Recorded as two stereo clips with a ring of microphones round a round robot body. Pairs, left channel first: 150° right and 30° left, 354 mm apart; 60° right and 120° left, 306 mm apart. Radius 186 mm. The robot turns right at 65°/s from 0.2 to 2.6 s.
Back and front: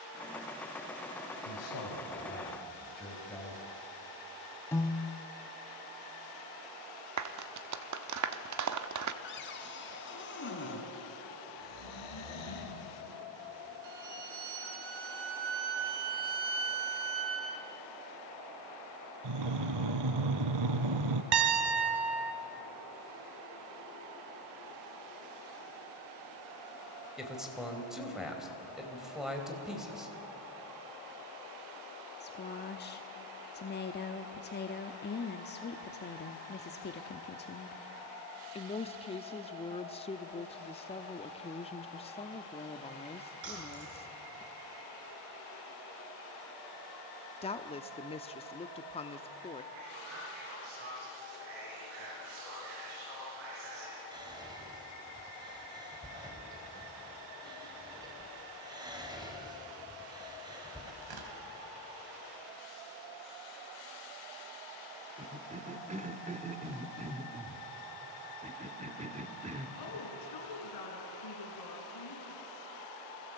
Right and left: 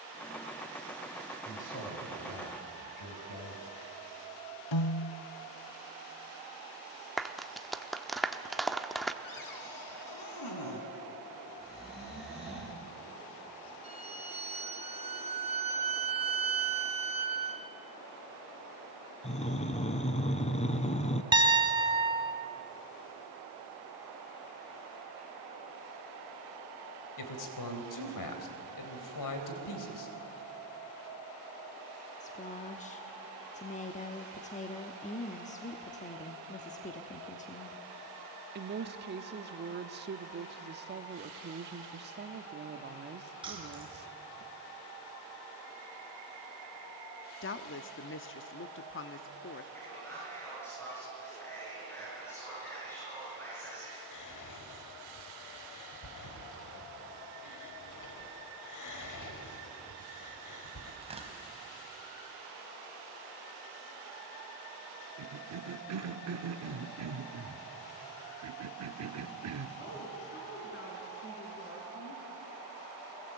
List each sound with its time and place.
1.4 s a man speaking: 140° right, 4 m; by 3.6 s 65° right, 4 m
4.7 s a piano: 70° right, 0.6 m
7.2 s a clap: 30° left, 1.3 m
9.2 s a cupboard door: 90° right, 3.5 m
11.6 s snoring: 150° right, 5 m
13.8 s a violin: 50° left, 1.9 m
19.2 s breathing: 10° left, 1.0 m
21.3 s a piano: 45° left, 2 m
27.2 s a man speaking: 60° right, 3.5 m
32.2 s a woman speaking: 110° right, 1.0 m
38.5 s a woman speaking: 145° left, 1.0 m
43.4 s keys jangling: 45° left, 7.5 m
47.4 s a woman speaking: 85° right, 0.8 m
49.7 s a man speaking: 20° left, 8 m
54.1 s whispering: 50° right, 3 m
61.0 s tearing paper: 50° left, 3.5 m
65.2 s a cough: 100° left, 1.4 m
69.8 s a woman speaking: 120° right, 5.5 m